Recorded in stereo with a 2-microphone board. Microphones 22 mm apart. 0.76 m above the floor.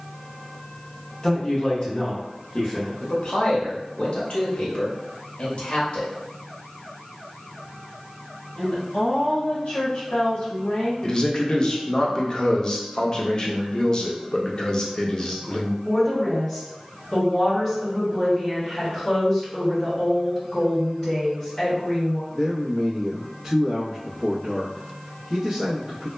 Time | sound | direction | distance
1.2 | a man speaking | 25° left (ahead or behind) | 0.7 m
3.0 | a man speaking | 50° left (ahead or behind) | 0.8 m
8.6 | a woman speaking | 60° left (ahead or behind) | 0.9 m
11.0 | a man speaking | 35° left (ahead or behind) | 0.5 m
15.8 | a woman speaking | 10° left (ahead or behind) | 1.5 m
22.3 | a man speaking | 10° right (ahead or behind) | 0.9 m